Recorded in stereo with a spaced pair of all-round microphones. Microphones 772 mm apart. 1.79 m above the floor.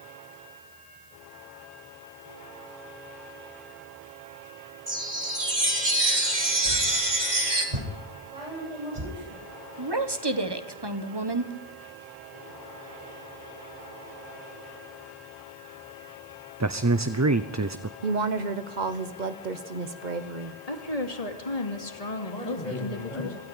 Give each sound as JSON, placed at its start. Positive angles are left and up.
{"t": 4.9, "sound": "a chime", "side_deg": -80, "distance_m": 3.0}
{"t": 6.7, "sound": "a whoosh", "side_deg": -65, "distance_m": 3.5}
{"t": 8.3, "sound": "a woman speaking", "side_deg": -80, "distance_m": 9.0}
{"t": 9.8, "sound": "a woman speaking", "side_deg": -35, "distance_m": 1.7}
{"t": 16.6, "sound": "a man speaking", "side_deg": -25, "distance_m": 0.6}
{"t": 18.0, "sound": "a woman speaking", "side_deg": -80, "distance_m": 1.2}
{"t": 20.7, "sound": "a woman speaking", "side_deg": 55, "distance_m": 2.5}
{"t": 22.3, "sound": "a man speaking", "side_deg": 70, "distance_m": 8.5}